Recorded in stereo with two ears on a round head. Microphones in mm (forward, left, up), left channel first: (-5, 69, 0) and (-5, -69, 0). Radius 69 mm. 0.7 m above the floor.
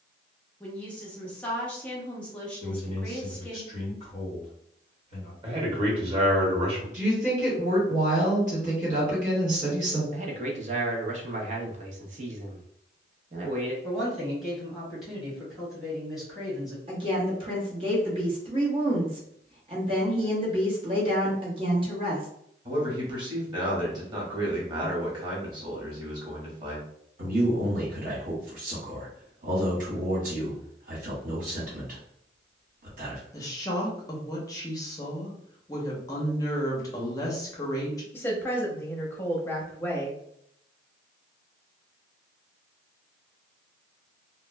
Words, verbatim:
When used as a massage, Sandholm's It lotion is was the the greatest instant of skin. extreme cold, and I had a great desire to rush. Do you think it worthwhile to take it up again and study some I had a great desire to rush for my hiding place and seize him. Then I waited. For one thing, it gave him opportunity for cultivating Miss Craven's. Again the prince gave the beast three wounds, and then he and the beast lay down again to rest. However, he perceived now that it did not greatly matter what kind of soldiers he was going to fight. From you only could I hope for succor, although towards you I felt no sentiment but that of... The shock of what she saw would have unnerved a less courageous... She said presently in her cold, rapid way,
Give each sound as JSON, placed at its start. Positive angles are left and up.
{"t": 0.6, "sound": "a woman speaking", "side_deg": 10, "distance_m": 0.7}
{"t": 2.6, "sound": "a man speaking", "side_deg": -45, "distance_m": 1.7}
{"t": 5.4, "sound": "a man speaking", "side_deg": -35, "distance_m": 1.3}
{"t": 6.9, "sound": "a woman speaking", "side_deg": -50, "distance_m": 1.7}
{"t": 10.1, "sound": "a man speaking", "side_deg": -45, "distance_m": 0.7}
{"t": 13.8, "sound": "a man speaking", "side_deg": 0, "distance_m": 1.5}
{"t": 16.9, "sound": "a woman speaking", "side_deg": -35, "distance_m": 1.1}
{"t": 22.6, "sound": "a man speaking", "side_deg": -30, "distance_m": 1.1}
{"t": 27.2, "sound": "a man speaking", "side_deg": -55, "distance_m": 1.4}
{"t": 33.3, "sound": "a woman speaking", "side_deg": 20, "distance_m": 0.7}
{"t": 38.1, "sound": "a woman speaking", "side_deg": 15, "distance_m": 0.7}